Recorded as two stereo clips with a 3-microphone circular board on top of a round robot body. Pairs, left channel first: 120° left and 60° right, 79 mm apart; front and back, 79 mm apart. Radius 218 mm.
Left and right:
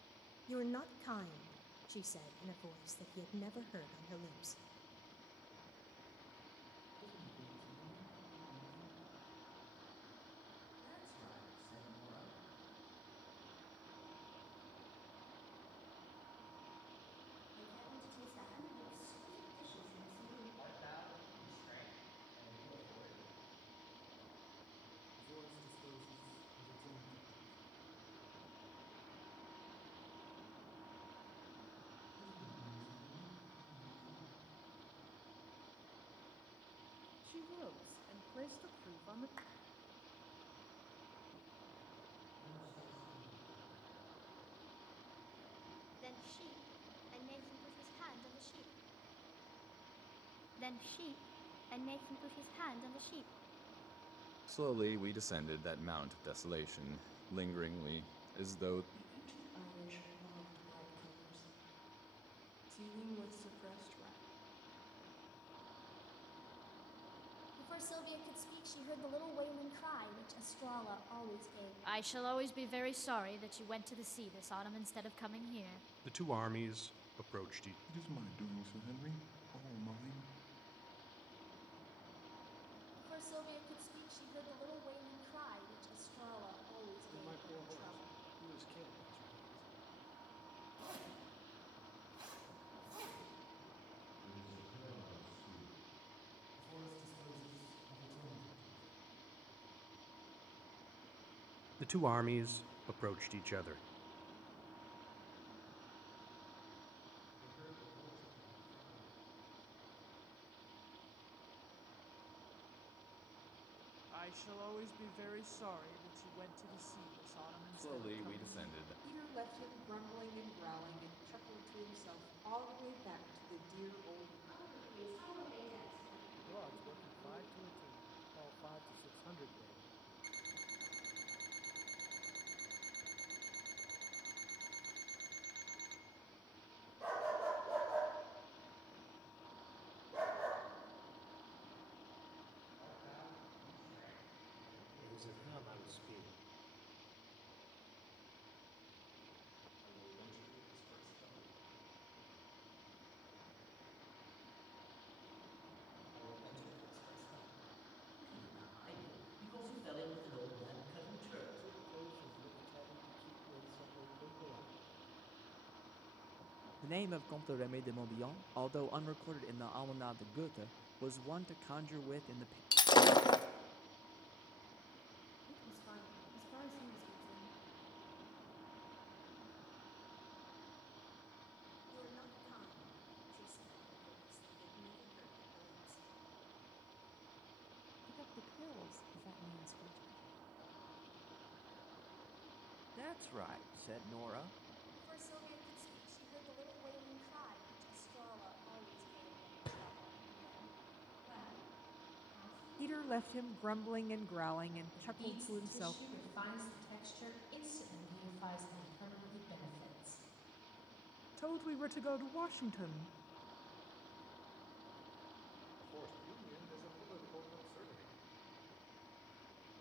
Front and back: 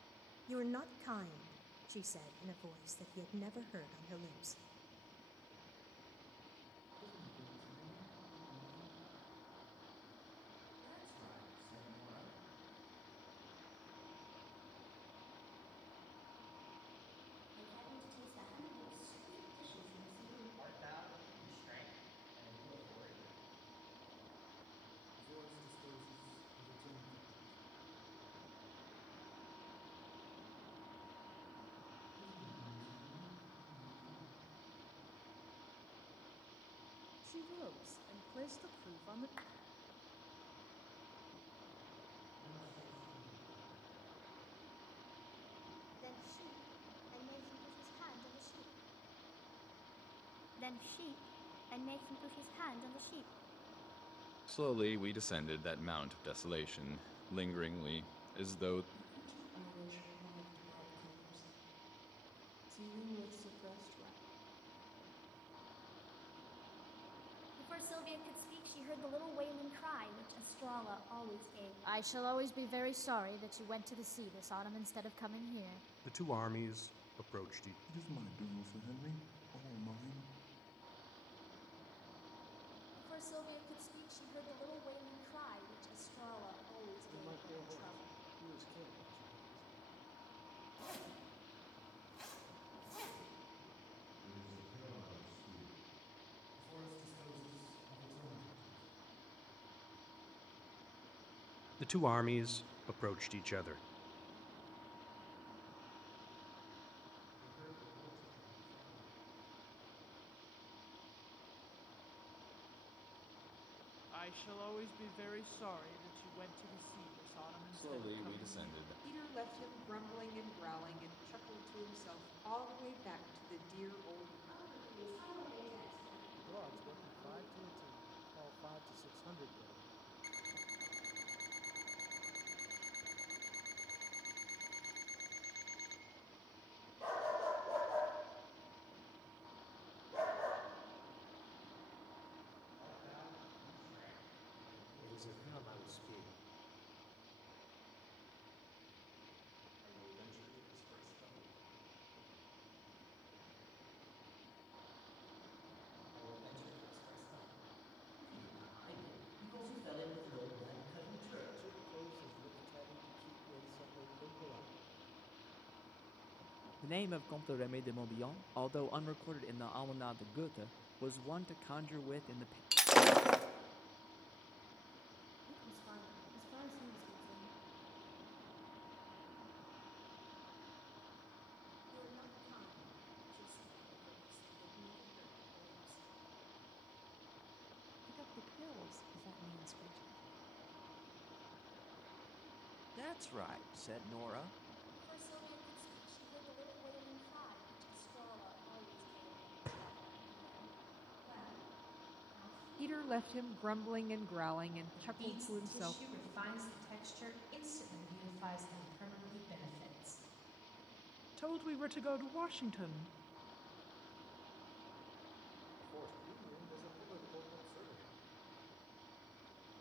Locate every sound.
0.5 s a woman speaking: 145° left, 1.0 m
7.0 s a man speaking: 105° left, 2.5 m
10.8 s a woman speaking: 175° right, 7.5 m
17.6 s a woman speaking: 170° right, 7 m
20.6 s a man speaking: 145° left, 6.5 m
25.2 s a man speaking: 175° right, 3 m
32.1 s a man speaking: 115° right, 9.5 m
37.2 s a woman speaking: 130° right, 1.3 m
39.4 s a clap: 115° right, 1.7 m
42.4 s a man speaking: 170° right, 8.5 m
46.0 s a woman speaking: 40° left, 1.7 m
50.6 s a woman speaking: 55° left, 0.9 m
54.5 s a man speaking: 75° right, 0.6 m
58.9 s a woman speaking: 155° right, 3.5 m
62.7 s a woman speaking: 155° right, 2.5 m
67.6 s a woman speaking: 110° left, 1.8 m
71.8 s a woman speaking: 150° right, 0.7 m
76.0 s a man speaking: 20° left, 0.6 m
77.9 s a man speaking: 40° left, 1.2 m
83.0 s a woman speaking: 40° right, 2.5 m
87.0 s a man speaking: 155° right, 1.9 m
90.8 s a zipper: 90° right, 5 m
94.2 s a man speaking: 120° left, 7 m
96.6 s a man speaking: 100° right, 7 m
101.8 s a man speaking: 75° right, 0.6 m
107.4 s a man speaking: 135° right, 10 m
114.1 s a woman speaking: 60° right, 1.1 m
117.7 s a man speaking: 175° right, 1.4 m
119.0 s a woman speaking: 80° right, 2.5 m
124.5 s a woman speaking: 140° right, 9 m
126.4 s a man speaking: straight behind, 1.0 m
130.2 s an alarm clock: 40° right, 0.7 m
137.0 s a dog barking: 125° right, 10 m
142.8 s a man speaking: 155° left, 5 m
145.0 s a man speaking: 45° right, 2 m
149.8 s a man speaking: 140° left, 5 m
156.1 s a man speaking: 150° left, 4.5 m
158.2 s a man speaking: 155° right, 9 m
161.6 s a man speaking: 85° right, 3 m
166.8 s a man speaking: 45° right, 0.5 m
172.7 s breaking glass: 95° left, 0.5 m
175.5 s a woman speaking: 155° left, 2 m
181.9 s a woman speaking: straight behind, 3.5 m
188.1 s a woman speaking: 95° left, 1.2 m
193.0 s a woman speaking: 95° right, 0.7 m
194.9 s a woman speaking: 10° right, 2.5 m
199.7 s a gunshot: 115° left, 0.6 m
201.2 s a woman speaking: 150° right, 4.5 m
202.8 s a woman speaking: 130° left, 0.7 m
204.9 s a woman speaking: 135° left, 4.5 m
211.4 s a woman speaking: 105° left, 0.8 m
215.8 s a man speaking: 160° right, 2.5 m